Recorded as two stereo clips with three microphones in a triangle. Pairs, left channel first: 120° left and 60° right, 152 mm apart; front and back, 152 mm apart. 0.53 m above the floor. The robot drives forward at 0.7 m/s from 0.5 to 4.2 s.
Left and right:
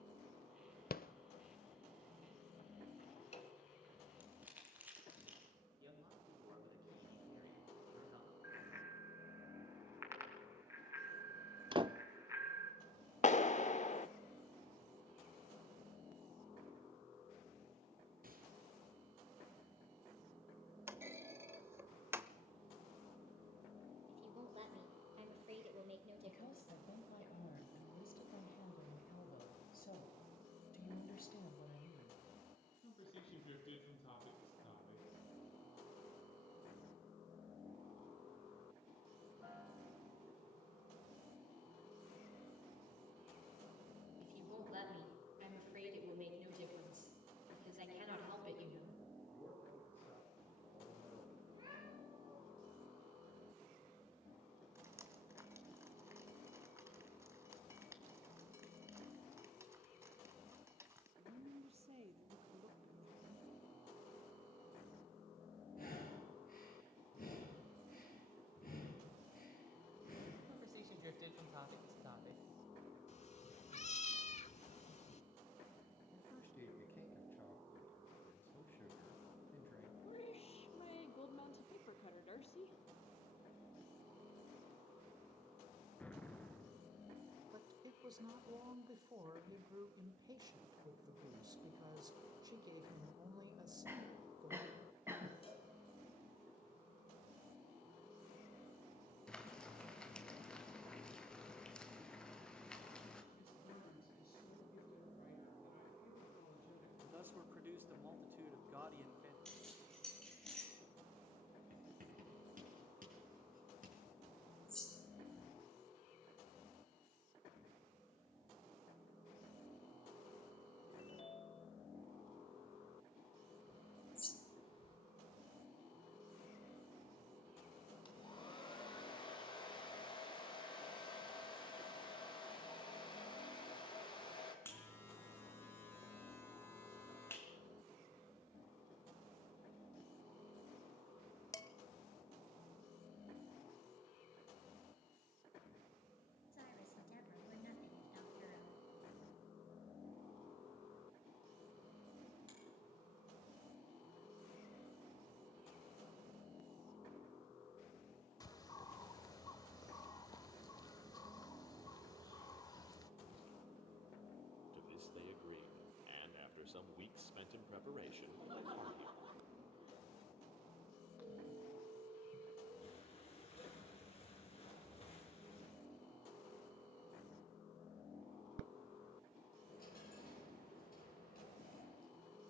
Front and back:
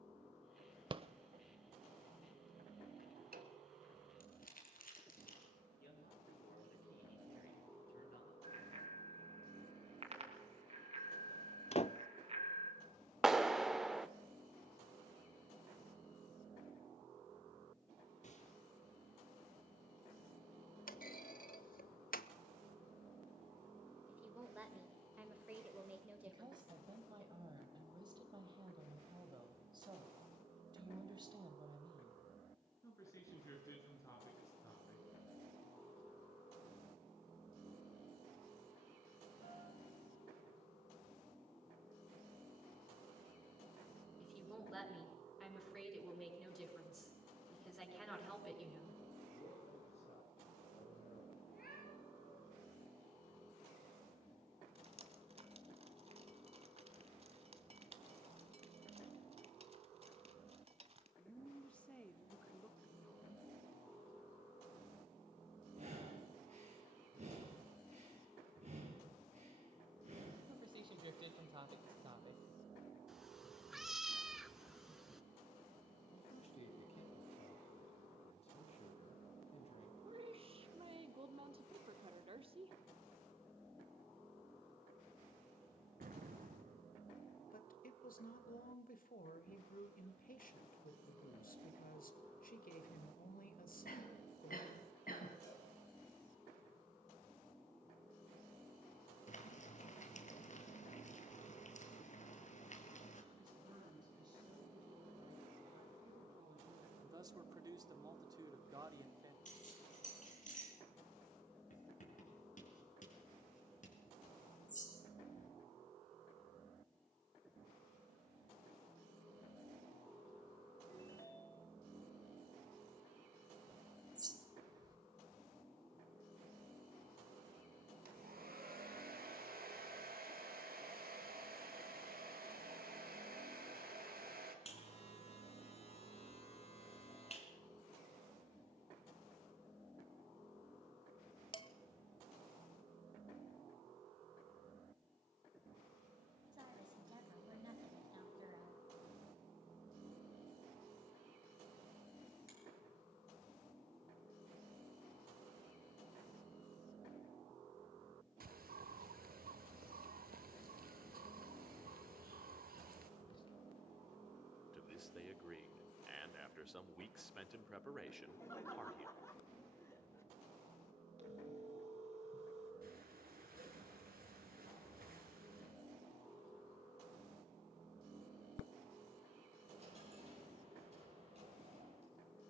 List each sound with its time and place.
0.9 s a rattle: 125° left, 0.7 m; by 3.5 s 165° left, 2.5 m
4.2 s crumpling: 20° left, 5 m
5.8 s a man speaking: 5° left, 7 m
8.4 s a bicycle bell: 130° right, 3.5 m
11.7 s a door slam: 15° right, 0.6 m
13.2 s a clap: 95° left, 0.9 m
18.2 s a gunshot: 40° right, 2.5 m
20.9 s a clunk: 15° left, 0.8 m
24.1 s a woman speaking: 100° right, 1.6 m
26.2 s a woman speaking: 120° left, 3 m
32.8 s a man speaking: 70° left, 6 m
39.4 s a guitar: 20° left, 9 m
44.2 s a woman speaking: 90° right, 7 m
49.3 s a man speaking: 45° left, 8.5 m
51.5 s a cat meowing: straight ahead, 6 m
54.8 s dripping: 130° right, 1.4 m
61.2 s a woman speaking: 80° right, 1.1 m
65.8 s breathing: 140° left, 6 m
70.5 s a man speaking: 125° right, 2.5 m
73.1 s a cat meowing: 95° left, 0.6 m
76.1 s a man speaking: 45° left, 3.5 m
80.0 s a woman speaking: 145° left, 1.0 m
86.0 s an explosion: 160° right, 1.4 m
87.5 s a woman speaking: 5° left, 1.9 m
93.8 s a cough: 15° left, 5.5 m
95.4 s a cowbell: 70° left, 5 m
99.3 s frying: 35° left, 2 m
103.3 s a woman speaking: 120° left, 10 m
107.0 s a man speaking: 130° right, 1.4 m
109.5 s keys jangling: 35° left, 10 m
111.7 s writing: 35° right, 5.5 m
114.2 s a bird: 35° left, 5 m
120.9 s a ringtone: 70° left, 1.9 m
123.7 s a bird: 140° left, 1.4 m
128.1 s a hair dryer: straight behind, 2.5 m
134.7 s a buzzer: 45° left, 3 m
141.5 s dishes clattering: 55° left, 1.1 m
146.5 s a woman speaking: 120° left, 3 m
152.5 s a finger snap: straight ahead, 9 m
158.4 s a bird: 175° right, 0.5 m
163.2 s whispering: 35° right, 1.5 m
164.7 s a man speaking: 90° right, 1.3 m
168.1 s laughter: 60° right, 1.2 m
171.2 s a phone ringing: 135° right, 4 m
172.8 s breathing: 170° left, 4 m
179.6 s a dropped coin: 135° left, 7.5 m